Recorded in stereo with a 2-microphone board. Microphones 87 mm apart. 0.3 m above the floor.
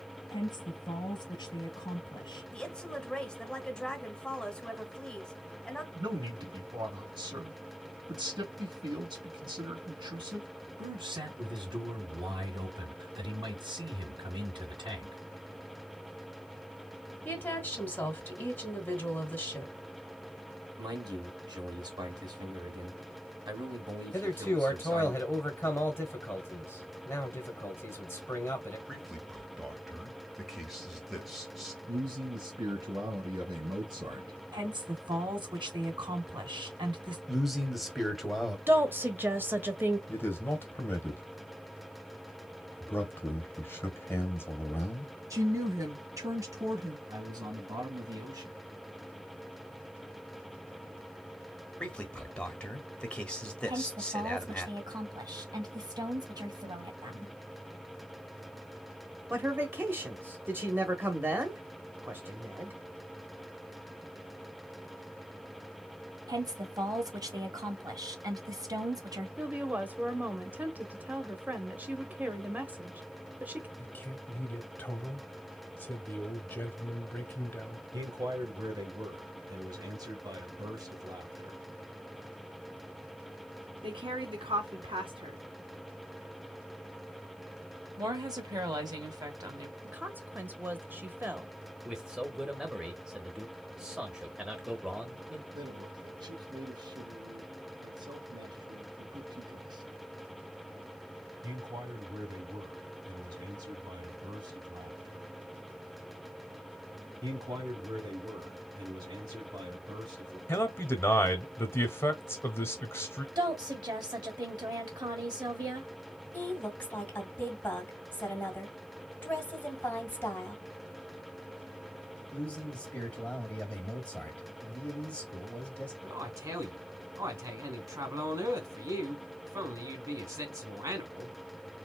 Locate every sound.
0.3 s a woman speaking: 55° left (ahead or behind), 2 m
2.5 s a woman speaking: 10° left (ahead or behind), 1.0 m
6.0 s a man speaking: 55° right (ahead or behind), 2.5 m
10.8 s a man speaking: 65° right (ahead or behind), 2 m
17.2 s a woman speaking: 25° left (ahead or behind), 2 m
20.8 s a man speaking: 50° right (ahead or behind), 2 m
24.1 s a man speaking: 25° left (ahead or behind), 1.3 m
28.9 s a man speaking: centre (ahead or behind), 1.0 m
31.9 s a man speaking: 50° right (ahead or behind), 1.7 m
34.5 s a woman speaking: 60° right (ahead or behind), 2.5 m
37.3 s a man speaking: centre (ahead or behind), 1.6 m
38.7 s a woman speaking: 25° right (ahead or behind), 1.0 m
40.1 s a man speaking: 25° left (ahead or behind), 1.6 m
45.3 s a woman speaking: 40° right (ahead or behind), 2 m
47.1 s a man speaking: 45° right (ahead or behind), 1.9 m
51.8 s a man speaking: 10° left (ahead or behind), 1.2 m
53.7 s a woman speaking: 50° right (ahead or behind), 1.6 m
59.3 s a man speaking: 25° right (ahead or behind), 0.9 m
66.3 s a woman speaking: 45° right (ahead or behind), 1.4 m
69.4 s a woman speaking: 20° right (ahead or behind), 0.9 m
73.8 s a man speaking: 15° left (ahead or behind), 1.0 m
77.9 s a man speaking: 45° right (ahead or behind), 1.4 m
83.8 s a woman speaking: 70° right (ahead or behind), 2.5 m
88.0 s a woman speaking: 45° right (ahead or behind), 1.7 m
89.8 s a woman speaking: 20° right (ahead or behind), 0.9 m
91.8 s a man speaking: 5° right (ahead or behind), 1.0 m
95.5 s a man speaking: 55° right (ahead or behind), 1.9 m
101.4 s a man speaking: 50° right (ahead or behind), 2.5 m
107.2 s a man speaking: 50° right (ahead or behind), 1.7 m
110.5 s a man speaking: 25° left (ahead or behind), 0.9 m
113.3 s a woman speaking: 50° right (ahead or behind), 2.5 m
116.3 s a woman speaking: 25° left (ahead or behind), 2.5 m
122.3 s a man speaking: 15° left (ahead or behind), 2 m
126.0 s a man speaking: 40° right (ahead or behind), 2.5 m